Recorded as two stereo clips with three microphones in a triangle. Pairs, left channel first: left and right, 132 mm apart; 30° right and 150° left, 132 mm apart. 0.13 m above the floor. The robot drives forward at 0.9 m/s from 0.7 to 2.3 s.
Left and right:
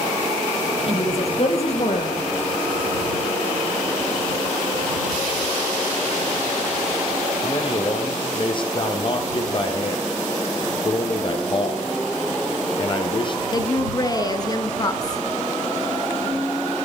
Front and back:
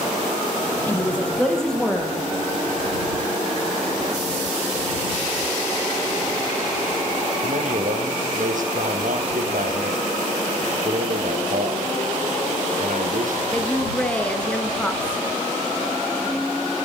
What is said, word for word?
And he was as good as his word. Many of them, they got marketed by him. They only got caught. And I wish. They grew red, young fox.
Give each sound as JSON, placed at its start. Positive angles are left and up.
{"t": 0.9, "sound": "a woman speaking", "azimuth_deg": 50, "distance_m": 4.5}
{"t": 7.4, "sound": "a man speaking", "azimuth_deg": 140, "distance_m": 4.0}
{"t": 13.5, "sound": "a woman speaking", "azimuth_deg": 50, "distance_m": 1.6}